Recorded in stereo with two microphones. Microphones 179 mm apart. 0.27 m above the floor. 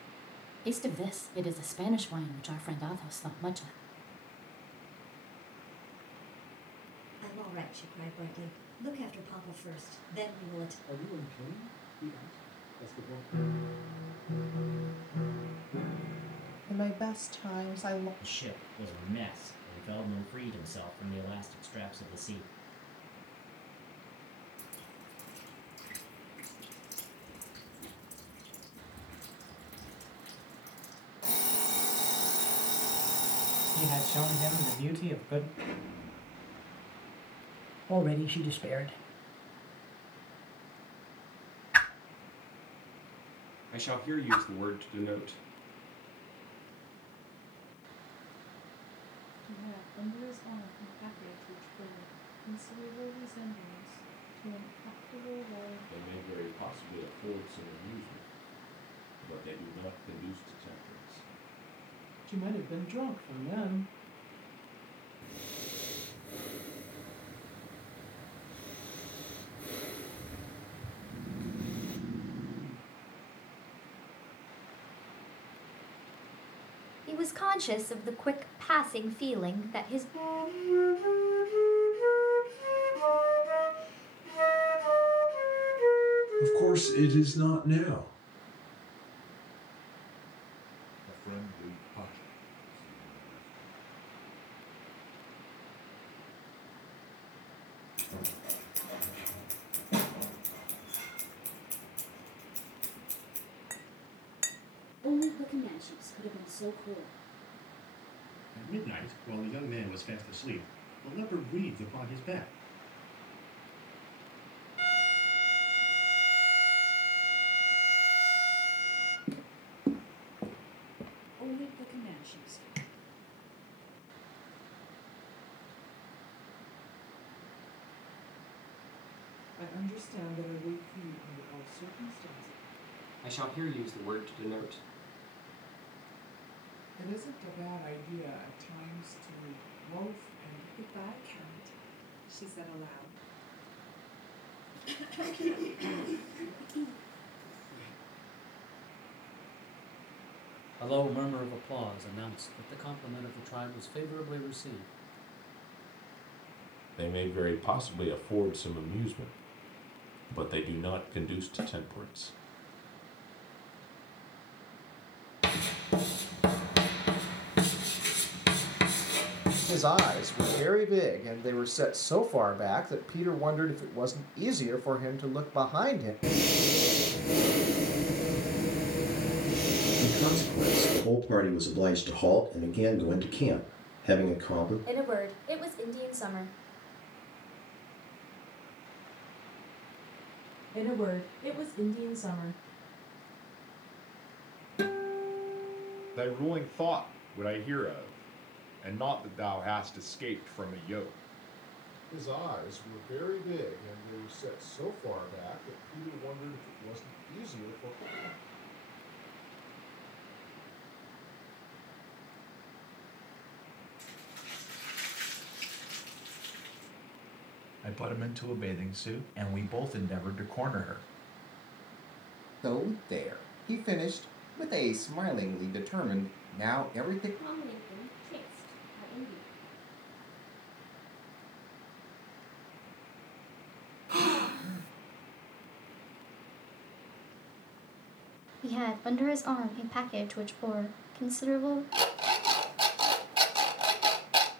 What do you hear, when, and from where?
0.7 s a woman speaking: centre (ahead or behind), 1.3 m
7.2 s a woman speaking: 45° left (ahead or behind), 3 m
10.9 s a man speaking: 75° left (ahead or behind), 5 m
13.3 s a piano: 75° left (ahead or behind), 4.5 m
16.7 s a woman speaking: 25° left (ahead or behind), 1.3 m
18.2 s a man speaking: 60° left (ahead or behind), 3.5 m
24.6 s dripping: 80° left, 5.5 m
31.2 s an alarm clock: 75° left (ahead or behind), 3 m
33.8 s a man speaking: centre (ahead or behind), 2 m
35.6 s an explosion: 90° left, 5 m
37.9 s a man speaking: 10° left (ahead or behind), 1.3 m
41.7 s a whoosh: 10° left (ahead or behind), 0.9 m
43.7 s a man speaking: 55° left (ahead or behind), 1.8 m
49.5 s a woman speaking: 75° left (ahead or behind), 4.5 m
55.9 s a man speaking: 55° left (ahead or behind), 2 m
62.3 s a woman speaking: 35° right (ahead or behind), 1.6 m
65.2 s breathing: 10° left (ahead or behind), 0.8 m
71.0 s snoring: 55° right (ahead or behind), 0.9 m
77.1 s a woman speaking: 5° left (ahead or behind), 1.0 m
80.1 s a flute: 45° left (ahead or behind), 2.5 m
86.4 s a man speaking: 65° left (ahead or behind), 3.5 m
91.1 s a man speaking: 55° left (ahead or behind), 2.5 m
98.0 s scissors: 70° left (ahead or behind), 3.5 m
103.7 s a clink: 15° right (ahead or behind), 0.7 m
105.0 s a woman speaking: 65° left (ahead or behind), 5 m
108.5 s a man speaking: 55° left (ahead or behind), 3 m
114.8 s a violin: 40° left (ahead or behind), 0.6 m
119.3 s footsteps: 70° right (ahead or behind), 0.8 m; by 121.2 s 35° left (ahead or behind), 1.3 m
121.4 s a woman speaking: 45° left (ahead or behind), 1.6 m
122.8 s tapping: 35° right (ahead or behind), 1.9 m
129.6 s a woman speaking: 75° left (ahead or behind), 5 m
133.2 s a man speaking: 5° right (ahead or behind), 3 m
137.0 s a woman speaking: 55° left (ahead or behind), 3 m
140.8 s a woman speaking: 55° left (ahead or behind), 3 m
144.8 s throat clearing: 50° left (ahead or behind), 2.5 m
150.8 s a man speaking: 30° left (ahead or behind), 1.2 m
157.0 s a man speaking: 30° left (ahead or behind), 1.6 m
161.6 s a snare drum: 10° right (ahead or behind), 1.3 m
165.4 s writing: 85° left, 1.1 m
169.7 s a man speaking: 20° right (ahead or behind), 0.9 m
176.2 s breathing: 60° left (ahead or behind), 1.9 m
180.0 s a man speaking: 70° left (ahead or behind), 3 m
184.9 s a woman speaking: 20° right (ahead or behind), 1.3 m
190.7 s a woman speaking: 20° left (ahead or behind), 1.8 m
194.8 s a guitar: 70° left (ahead or behind), 2.5 m
196.2 s a man speaking: 5° right (ahead or behind), 1.3 m
202.1 s a man speaking: 80° left, 5.5 m
208.0 s a cat meowing: 90° left, 1.6 m
214.0 s crumpling: 85° left, 4.5 m
217.8 s a man speaking: 5° left (ahead or behind), 1.6 m
222.6 s a man speaking: 25° right (ahead or behind), 1.5 m
227.4 s a woman speaking: 65° left (ahead or behind), 2.5 m
234.1 s a gasp: 65° right (ahead or behind), 0.7 m
238.6 s a woman speaking: 5° left (ahead or behind), 1.0 m
241.9 s an alarm clock: 30° right (ahead or behind), 1.0 m